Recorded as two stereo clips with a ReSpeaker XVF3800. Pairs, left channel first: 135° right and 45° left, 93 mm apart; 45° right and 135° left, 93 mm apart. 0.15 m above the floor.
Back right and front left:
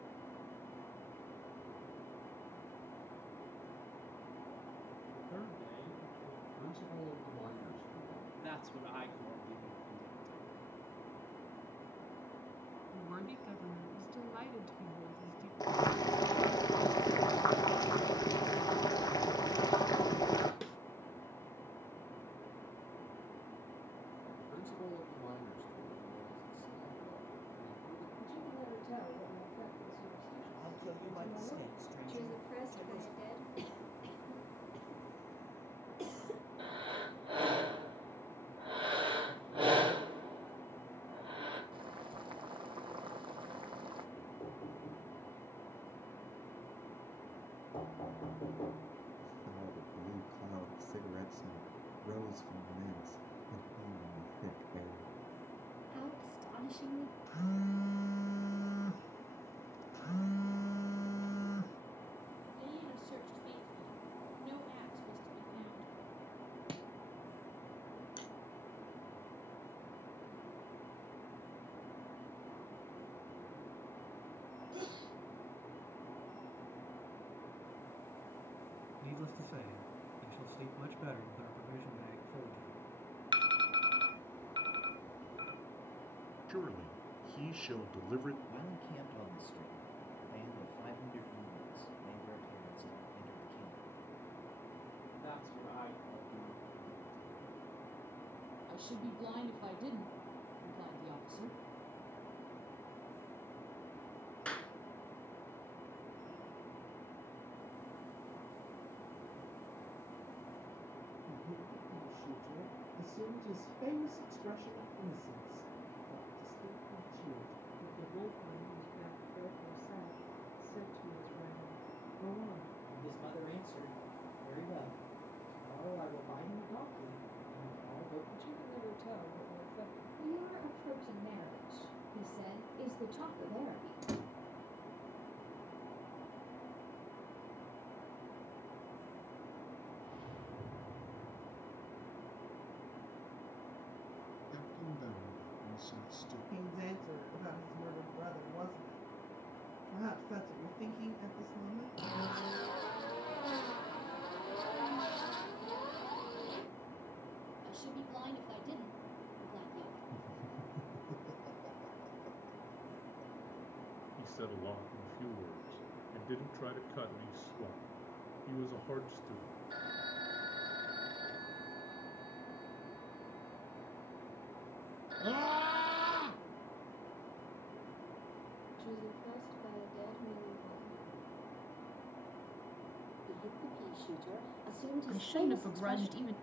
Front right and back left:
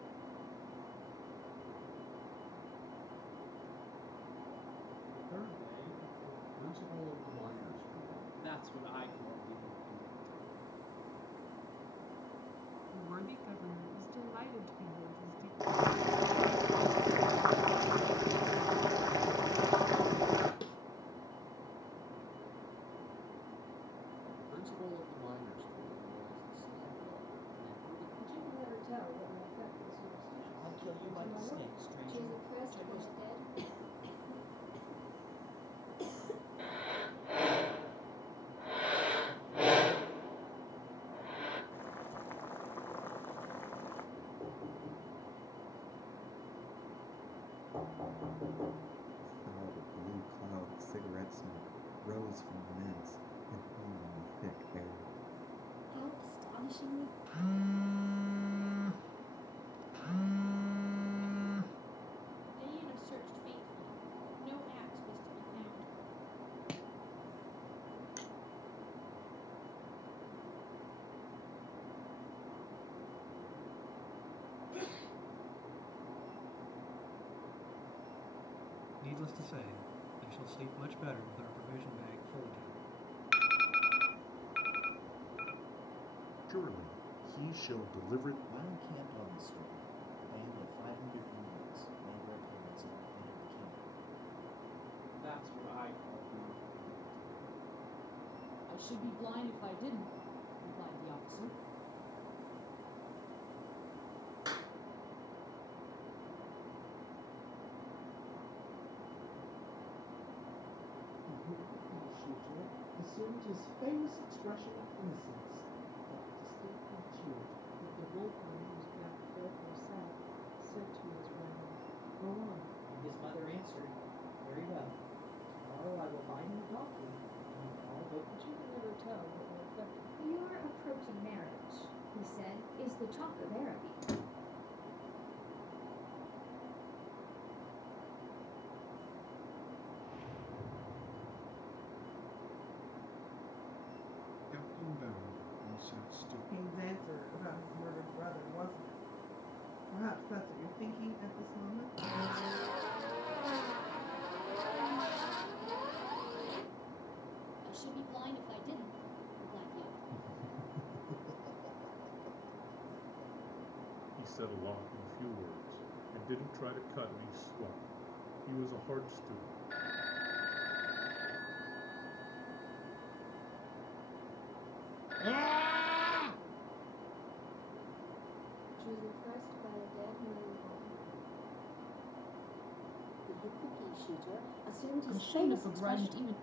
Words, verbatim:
Third day, Principal Warrior School. That's what I call it. The worthy governor was delighted to behold his Principal Warrior School was the tell what will affect the superstition. I'll kill you by mistake, stranger. To the crest of his head. Cigarette smoke rose from the vents and hung in the thick air. How astonishingly they even searched faithfully. No axe was to be found. Needless to say, I shall sleep much better with our provision bag full again. Surely, he shall deliver it. While camped on the street, a band of five hundred Indians, all red hands and under the camp. That's what I call being blind. I should be blind if I didn't, replied the officer. Assumed his famous expression of innocence, but distinctly cheered. If the bullpen, whose back therefore sat, said to his rider, "Go on." His mother answered, "Very well. Tomorrow I will buy him a doctor, and although but you can never tell what will affect him." "Your approach to marriage," he said, "is the talk of Araby." King's answer about his murdered brother, wasn't it? Perhaps that's what you're thinking at this moment? I should be blind if I didn't, replied the officer. He said a lot in few words, and didn't try to cut any slack. He was a hard student. Was impressed by a dead newly born. The hypocrisy shooter assumed his I shouldn't have begrudged even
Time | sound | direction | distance
5.1 | a man speaking | 160° left | 1.9 m
6.5 | a man speaking | 145° left | 5.5 m
8.4 | a man speaking | 5° right | 1.7 m
12.9 | a woman speaking | 110° left | 1.2 m
15.6 | boiling | straight behind | 1.5 m
20.6 | a snare drum | 40° right | 1.2 m
24.4 | a man speaking | 160° left | 4 m
28.2 | a woman speaking | 170° left | 7 m
30.6 | a man speaking | 100° left | 3.5 m
32.1 | a woman speaking | 145° left | 3.5 m
33.6 | a cough | straight ahead | 2.5 m
36.6 | breathing | 60° left | 1.8 m
41.7 | boiling | 20° left | 1.0 m
44.2 | knocking | 160° right | 6 m
49.2 | a man speaking | 80° left | 2 m
55.9 | a woman speaking | 125° left | 2.5 m
57.3 | a phone buzzing | 160° right | 1.2 m
62.6 | a woman speaking | 45° left | 5 m
66.7 | chopping | 60° left | 1.4 m
68.2 | a finger snap | 165° right | 6 m
74.7 | a sneeze | 65° left | 3 m
79.0 | a man speaking | 65° left | 1.7 m
83.3 | an alarm | 50° left | 1.4 m
86.5 | a man speaking | 30° right | 1.4 m
88.4 | a man speaking | 155° left | 3.5 m
95.2 | a man speaking | 165° left | 7.5 m
98.7 | a woman speaking | 30° left | 5 m
104.5 | a clap | 155° left | 1.2 m
111.3 | a woman speaking | 100° left | 2.5 m
117.8 | a woman speaking | 165° left | 3 m
122.9 | a man speaking | 155° left | 6 m
128.3 | a woman speaking | 165° left | 5 m
130.2 | a woman speaking | 55° left | 2.5 m
134.0 | a door slam | straight ahead | 1.9 m
140.0 | a whoosh | 50° left | 3.5 m
144.5 | a man speaking | 155° right | 1.8 m
146.5 | a woman speaking | 20° left | 2 m
152.0 | a zipper | 170° right | 6 m
157.6 | a woman speaking | 10° left | 3.5 m
160.1 | laughter | 120° left | 3.5 m
164.2 | a man speaking | 175° left | 1.7 m
169.7 | a phone ringing | 30° left | 1.6 m
175.2 | a scream | 30° left | 3.5 m
178.8 | a woman speaking | 170° right | 6.5 m
183.3 | a woman speaking | 20° left | 5.5 m
185.1 | a woman speaking | 135° left | 2 m